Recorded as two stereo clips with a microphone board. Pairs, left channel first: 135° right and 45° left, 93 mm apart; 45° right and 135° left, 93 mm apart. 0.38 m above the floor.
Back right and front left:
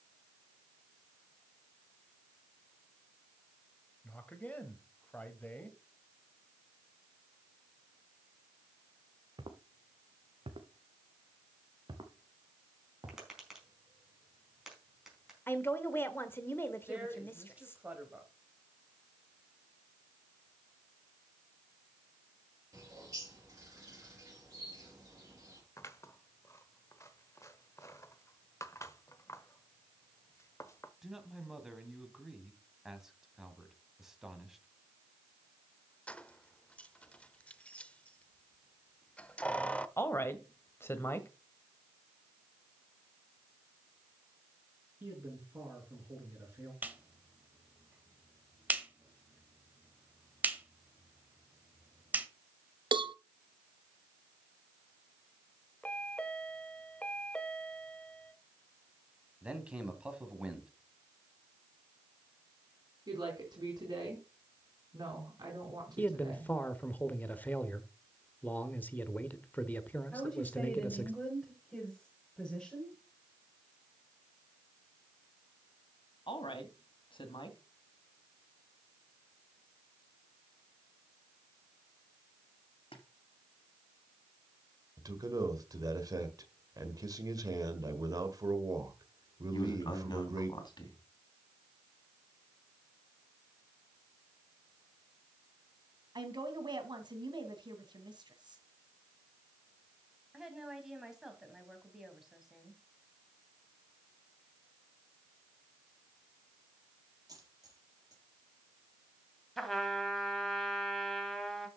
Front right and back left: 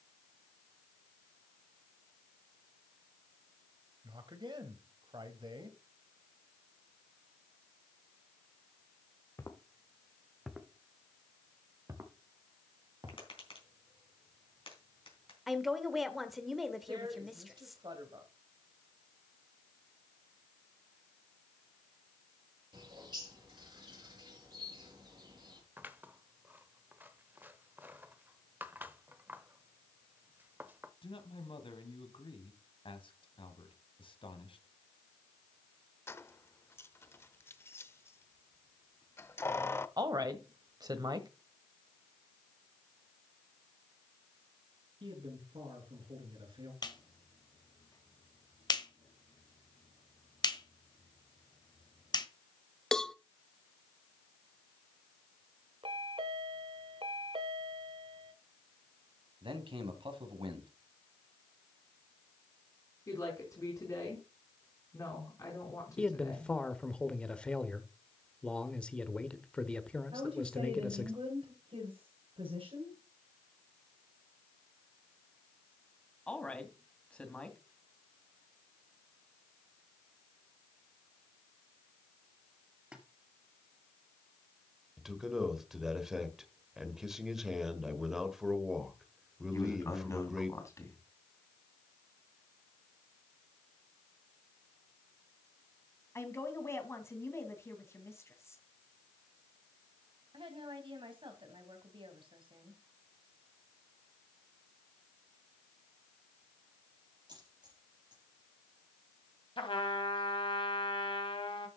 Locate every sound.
4.0 s a man speaking: 155° left, 1.9 m
9.4 s footsteps: 10° left, 1.6 m; by 13.2 s 95° left, 3 m
13.1 s tapping: 40° right, 4 m
15.5 s a woman speaking: 140° right, 1.4 m
16.9 s a woman speaking: 115° left, 2.5 m
22.7 s a bird: 100° left, 5.5 m
25.8 s scissors: 165° right, 0.9 m
31.0 s a man speaking: 40° right, 2 m
36.1 s keys jangling: 75° right, 0.7 m
40.0 s a woman speaking: 170° left, 1.5 m
45.0 s a man speaking: 115° left, 6 m
46.8 s a clap: 25° right, 1.4 m
52.9 s a cowbell: 40° left, 0.5 m
55.8 s a chime: 150° left, 0.6 m
59.4 s a man speaking: 125° left, 2 m
63.1 s a woman speaking: 5° left, 4 m
66.0 s a man speaking: 105° right, 1.1 m
70.1 s a woman speaking: 145° left, 6 m
76.3 s a woman speaking: 120° right, 2.5 m
82.9 s a splash: 145° right, 2 m
85.0 s a man speaking: 50° left, 1.5 m
89.5 s a man speaking: 100° right, 3 m
96.2 s a woman speaking: 15° left, 2.5 m
100.3 s a woman speaking: 130° left, 3 m
107.3 s a dropped coin: 95° left, 5.5 m
109.6 s a trumpet: 50° right, 1.6 m